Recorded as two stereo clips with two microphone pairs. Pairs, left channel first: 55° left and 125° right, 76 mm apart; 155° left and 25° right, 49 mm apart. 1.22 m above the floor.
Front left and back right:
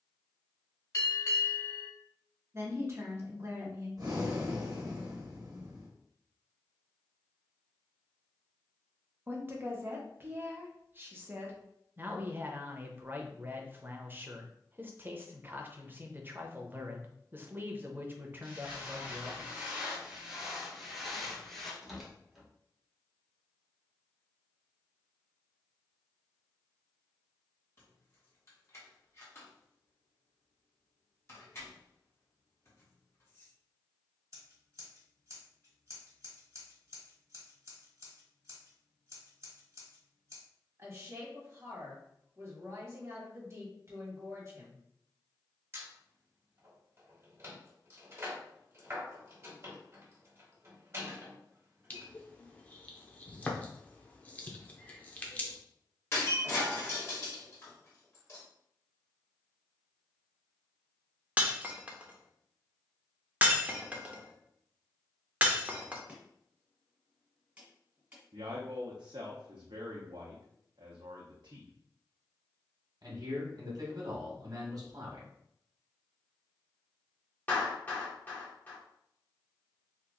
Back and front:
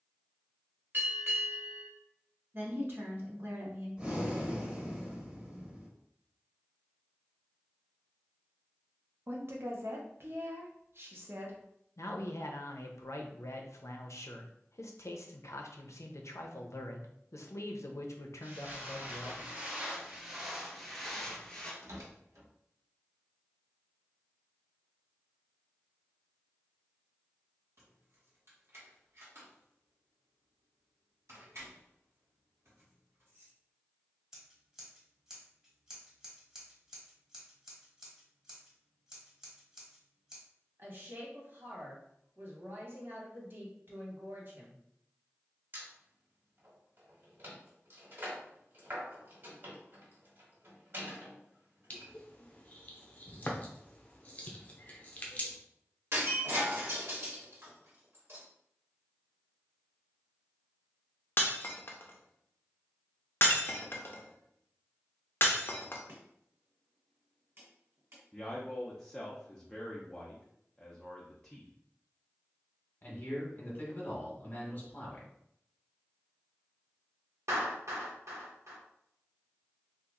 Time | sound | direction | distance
0.9 | a bell | 15° left | 1.8 m
2.5 | a woman speaking | 70° right | 1.1 m
4.0 | breathing | 95° right | 1.1 m
9.3 | a woman speaking | 65° right | 0.9 m
12.0 | a man speaking | 170° left | 0.6 m
18.4 | footsteps | 60° right | 1.7 m
21.8 | tearing paper | 35° right | 1.0 m
27.8 | keys jangling | 5° left | 1.2 m
34.3 | scissors | 100° right | 1.3 m
40.8 | a woman speaking | 70° right | 1.5 m
45.7 | a squeak | 70° right | 1.5 m
51.9 | crushing | 110° left | 0.6 m
56.1 | breaking glass | 5° left | 1.5 m
61.4 | breaking glass | 165° left | 0.6 m
66.1 | chopping | 55° right | 1.7 m
68.3 | a man speaking | 130° right | 0.6 m
73.0 | a man speaking | 160° right | 1.0 m
77.5 | a clap | 10° right | 1.1 m